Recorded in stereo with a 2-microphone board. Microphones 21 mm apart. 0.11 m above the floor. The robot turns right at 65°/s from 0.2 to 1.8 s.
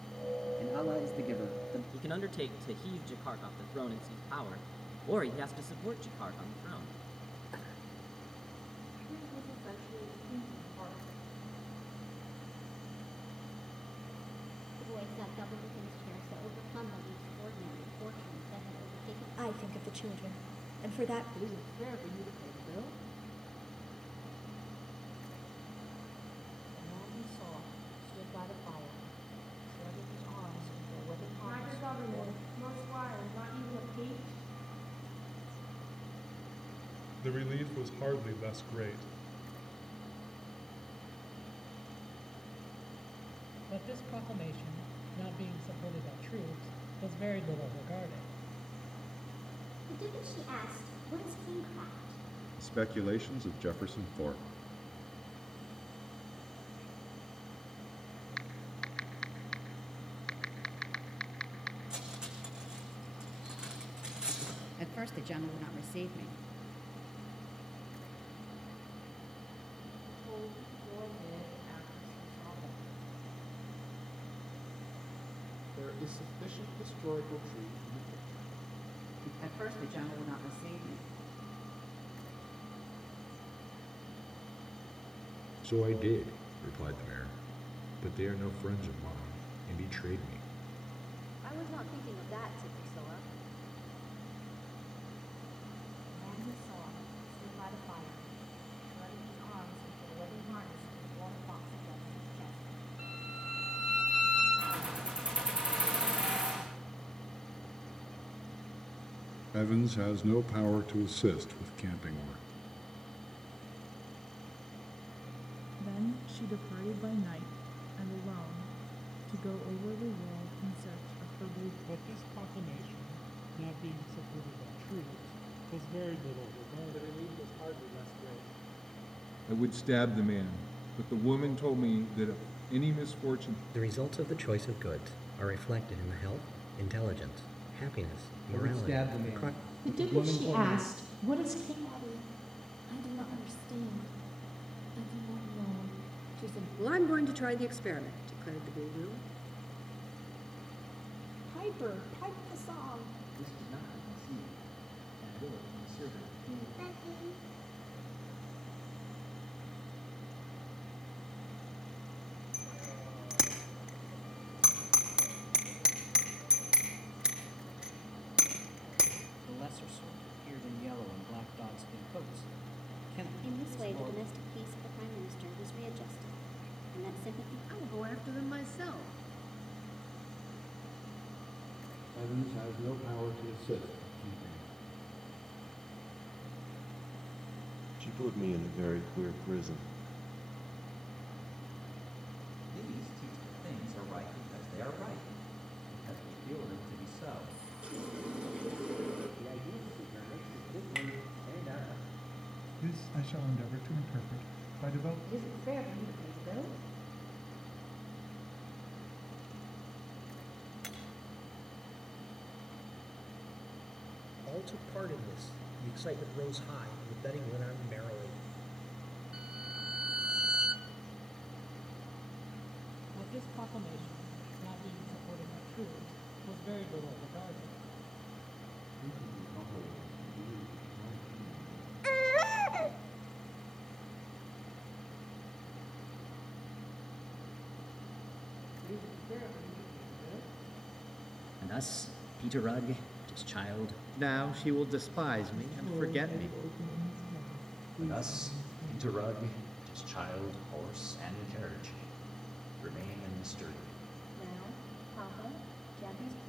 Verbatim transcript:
And Allah is the giver. The he can undertake to heave Jakark off the throne and seize power, or he has to support Jakark on the throne. That government in his chairs to overcome the extraordinary fortunes that had overtaken. I think of the children, and for that it isn't fair for you to pay the bill. The man he saw stood by the fire, spreading his arms into a withered harvest. Neither government, nor squire, not even a page. The relief was hardly less great. But this proclamation, not being supported by troops, was very little regarded. The dignity asked, what is kingcraft? Speculations of Jefferson Thorpe. At first the general would not receive me. There is sufficient historical truth in the picture. At first, the general would not receive me. So I did, replied the mayor. But they are no friends of mine, and betrayed me. I was not thinking of that, said Priscilla. The man he saw stood by the fire, running his arms into a wedding harness with a water box against his chest. Evans has no power to assist with camping work. Then she departed by night and alone to go over the world in search of her belief. But this proclamation, not being supported by troops, was very little regarded. The relief was hardly less great. I would stab the man, but the woman told me that if any misfortune... The results of the choice of goods are reflected in the health, intelligence, happiness, morality. The, the dignity she asked, what is king? I do not understand. I do not know. She said, well, I'm going to try the experiment, declared the guru. Piper, pipe the song. This is not conceived, and will it be servant of king. In this way, the domestic peace of the Prime Minister was readjusted, and that sympathy, I will go after them myself. Evans has no power to assist keeping. She put me in a very queer prison. These teach that things are right because they are right, because we feel them to be so. The idea of secret makes this word stand out. This I shall endeavor to interpret by developing. Is it fair for you to pay the bill? All took part in this. The excitement rose high, and the betting went on merrily. But this proclamation, not being supported by troops, was very little regarded. And thus, Peter Rugg, his child. Now she will despise me and forget me. And thus, Peter Rugg, his child, horse, and carriage remain in mystery. Now, Papa, Jeffy's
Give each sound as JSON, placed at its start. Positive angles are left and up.
{"t": 0.6, "sound": "a man speaking", "azimuth_deg": -25, "distance_m": 1.5}
{"t": 1.9, "sound": "a man speaking", "side_deg": 15, "distance_m": 1.1}
{"t": 7.5, "sound": "a running tap", "side_deg": -5, "distance_m": 3.0}
{"t": 9.1, "sound": "a woman speaking", "side_deg": -45, "distance_m": 6.5}
{"t": 14.8, "sound": "a woman speaking", "side_deg": -70, "distance_m": 3.0}
{"t": 19.4, "sound": "a woman speaking", "side_deg": -30, "distance_m": 2.5}
{"t": 21.4, "sound": "a woman speaking", "side_deg": 5, "distance_m": 4.0}
{"t": 26.8, "sound": "a woman speaking", "side_deg": 35, "distance_m": 4.5}
{"t": 31.4, "sound": "a woman speaking", "side_deg": -70, "distance_m": 6.0}
{"t": 37.2, "sound": "a man speaking", "side_deg": 5, "distance_m": 1.8}
{"t": 43.7, "sound": "a man speaking", "side_deg": 45, "distance_m": 2.0}
{"t": 49.9, "sound": "a woman speaking", "side_deg": -75, "distance_m": 4.5}
{"t": 52.6, "sound": "a man speaking", "side_deg": 5, "distance_m": 1.1}
{"t": 58.4, "sound": "typing on a keyboard", "side_deg": 30, "distance_m": 1.0}
{"t": 61.9, "sound": "cutlery clinking", "side_deg": -40, "distance_m": 4.5}
{"t": 64.8, "sound": "a woman speaking", "side_deg": 0, "distance_m": 2.0}
{"t": 70.1, "sound": "a woman speaking", "side_deg": -70, "distance_m": 5.0}
{"t": 75.8, "sound": "a man speaking", "side_deg": -70, "distance_m": 4.0}
{"t": 79.4, "sound": "a woman speaking", "side_deg": -60, "distance_m": 5.5}
{"t": 85.6, "sound": "a man speaking", "side_deg": 30, "distance_m": 1.9}
{"t": 91.4, "sound": "a woman speaking", "side_deg": 25, "distance_m": 6.0}
{"t": 96.1, "sound": "a woman speaking", "side_deg": -60, "distance_m": 6.5}
{"t": 103.0, "sound": "a violin", "side_deg": -70, "distance_m": 7.5}
{"t": 104.6, "sound": "keys jangling", "side_deg": -60, "distance_m": 6.0}
{"t": 109.5, "sound": "a man speaking", "side_deg": -15, "distance_m": 1.2}
{"t": 115.8, "sound": "a woman speaking", "side_deg": -10, "distance_m": 1.2}
{"t": 121.9, "sound": "a man speaking", "side_deg": -5, "distance_m": 2.5}
{"t": 126.9, "sound": "a man speaking", "side_deg": 35, "distance_m": 4.5}
{"t": 129.5, "sound": "a man speaking", "side_deg": 15, "distance_m": 1.1}
{"t": 133.7, "sound": "a man speaking", "side_deg": 10, "distance_m": 1.5}
{"t": 138.5, "sound": "a man speaking", "side_deg": -30, "distance_m": 2.0}
{"t": 139.8, "sound": "a woman speaking", "side_deg": -60, "distance_m": 3.5}
{"t": 141.8, "sound": "a woman speaking", "side_deg": -20, "distance_m": 5.0}
{"t": 146.8, "sound": "a woman speaking", "side_deg": 30, "distance_m": 1.5}
{"t": 151.5, "sound": "a woman speaking", "side_deg": -20, "distance_m": 3.5}
{"t": 153.4, "sound": "a man speaking", "side_deg": -60, "distance_m": 5.5}
{"t": 156.8, "sound": "a child speaking", "side_deg": -40, "distance_m": 1.4}
{"t": 162.5, "sound": "a bicycle bell", "side_deg": -45, "distance_m": 3.5}
{"t": 169.5, "sound": "a man speaking", "side_deg": -40, "distance_m": 2.5}
{"t": 173.4, "sound": "a woman speaking", "side_deg": -35, "distance_m": 3.0}
{"t": 177.7, "sound": "a woman speaking", "side_deg": 20, "distance_m": 1.2}
{"t": 182.2, "sound": "a man speaking", "side_deg": -15, "distance_m": 4.0}
{"t": 188.0, "sound": "a man speaking", "side_deg": -55, "distance_m": 2.0}
{"t": 192.7, "sound": "a man speaking", "side_deg": -35, "distance_m": 6.5}
{"t": 197.5, "sound": "a running tap", "side_deg": -75, "distance_m": 3.5}
{"t": 199.4, "sound": "a man speaking", "side_deg": -55, "distance_m": 6.0}
{"t": 200.9, "sound": "tapping", "side_deg": -25, "distance_m": 1.8}
{"t": 202.8, "sound": "a man speaking", "side_deg": 35, "distance_m": 1.4}
{"t": 205.3, "sound": "a woman speaking", "side_deg": -60, "distance_m": 6.5}
{"t": 210.8, "sound": "breaking glass", "side_deg": -5, "distance_m": 4.0}
{"t": 214.5, "sound": "a man speaking", "side_deg": 0, "distance_m": 1.9}
{"t": 219.3, "sound": "a violin", "side_deg": -50, "distance_m": 1.0}
{"t": 223.1, "sound": "a man speaking", "side_deg": 15, "distance_m": 3.5}
{"t": 229.0, "sound": "a man speaking", "side_deg": -75, "distance_m": 7.5}
{"t": 232.0, "sound": "a baby crying", "side_deg": 30, "distance_m": 0.5}
{"t": 238.8, "sound": "a woman speaking", "side_deg": -65, "distance_m": 7.0}
{"t": 241.6, "sound": "a man speaking", "side_deg": 15, "distance_m": 1.4}
{"t": 244.2, "sound": "a man speaking", "side_deg": -5, "distance_m": 1.1}
{"t": 245.5, "sound": "a woman speaking", "side_deg": -60, "distance_m": 3.5}
{"t": 248.0, "sound": "a man speaking", "side_deg": -35, "distance_m": 4.0}
{"t": 254.4, "sound": "a woman speaking", "side_deg": 30, "distance_m": 4.5}